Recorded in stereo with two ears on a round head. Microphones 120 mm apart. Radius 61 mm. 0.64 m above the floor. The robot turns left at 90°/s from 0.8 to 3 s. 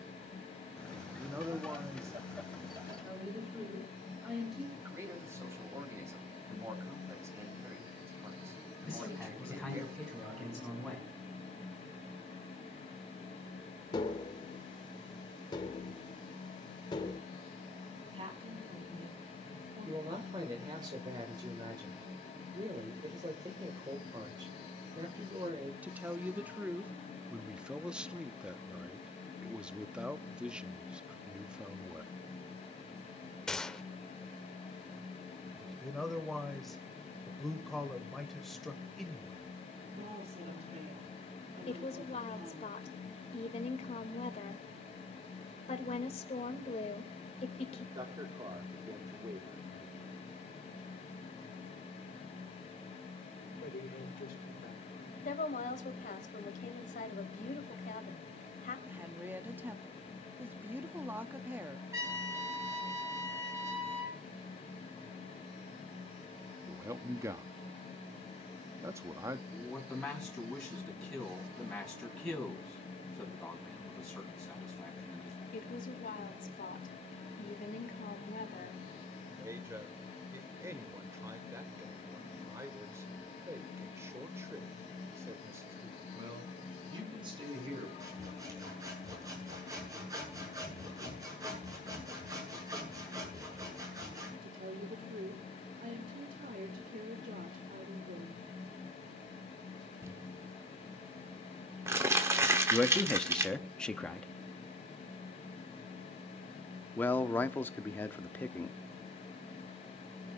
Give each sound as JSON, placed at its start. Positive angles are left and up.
{"t": 0.9, "sound": "a man speaking", "side_deg": 0, "distance_m": 1.1}
{"t": 2.9, "sound": "a woman speaking", "side_deg": -20, "distance_m": 7.5}
{"t": 4.8, "sound": "a man speaking", "side_deg": -20, "distance_m": 4.5}
{"t": 8.8, "sound": "a man speaking", "side_deg": 0, "distance_m": 6.0}
{"t": 13.9, "sound": "tapping", "side_deg": 30, "distance_m": 1.0}
{"t": 18.1, "sound": "a woman speaking", "side_deg": -45, "distance_m": 5.5}
{"t": 19.9, "sound": "a man speaking", "side_deg": -30, "distance_m": 2.5}
{"t": 25.8, "sound": "a woman speaking", "side_deg": -10, "distance_m": 0.6}
{"t": 27.3, "sound": "a man speaking", "side_deg": -5, "distance_m": 0.7}
{"t": 33.5, "sound": "a gunshot", "side_deg": 5, "distance_m": 0.6}
{"t": 35.5, "sound": "a man speaking", "side_deg": 0, "distance_m": 2.0}
{"t": 39.9, "sound": "a woman speaking", "side_deg": -50, "distance_m": 6.0}
{"t": 41.7, "sound": "a woman speaking", "side_deg": 45, "distance_m": 3.0}
{"t": 47.9, "sound": "a man speaking", "side_deg": -30, "distance_m": 2.0}
{"t": 53.6, "sound": "a man speaking", "side_deg": 80, "distance_m": 5.5}
{"t": 55.2, "sound": "a woman speaking", "side_deg": 55, "distance_m": 3.0}
{"t": 58.9, "sound": "a woman speaking", "side_deg": -15, "distance_m": 0.8}
{"t": 61.9, "sound": "a trumpet", "side_deg": -20, "distance_m": 8.5}
{"t": 66.7, "sound": "a man speaking", "side_deg": -20, "distance_m": 0.8}
{"t": 69.5, "sound": "a man speaking", "side_deg": 5, "distance_m": 4.0}
{"t": 75.5, "sound": "a woman speaking", "side_deg": 70, "distance_m": 5.0}
{"t": 79.3, "sound": "a man speaking", "side_deg": -20, "distance_m": 2.0}
{"t": 86.2, "sound": "a man speaking", "side_deg": -35, "distance_m": 8.0}
{"t": 88.0, "sound": "sawing", "side_deg": -25, "distance_m": 7.5}
{"t": 94.4, "sound": "a woman speaking", "side_deg": -65, "distance_m": 2.0}
{"t": 100.0, "sound": "crumpling", "side_deg": -20, "distance_m": 1.4}
{"t": 102.7, "sound": "a man speaking", "side_deg": 5, "distance_m": 0.9}
{"t": 107.0, "sound": "a man speaking", "side_deg": 15, "distance_m": 1.0}